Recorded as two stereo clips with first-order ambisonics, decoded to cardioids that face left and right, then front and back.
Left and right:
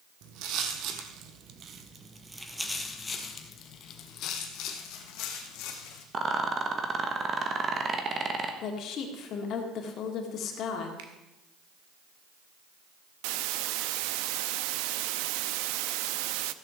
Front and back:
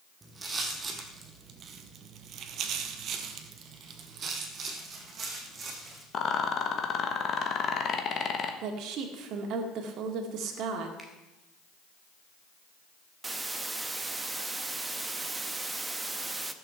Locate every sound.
0.2 s footsteps: 105° right, 1.9 m; by 6.0 s 115° left, 2.5 m
6.1 s a rattle: 35° right, 1.2 m
8.6 s a woman speaking: 135° left, 1.9 m
11.0 s a finger snap: 85° right, 1.8 m
13.2 s a hiss: 100° right, 0.6 m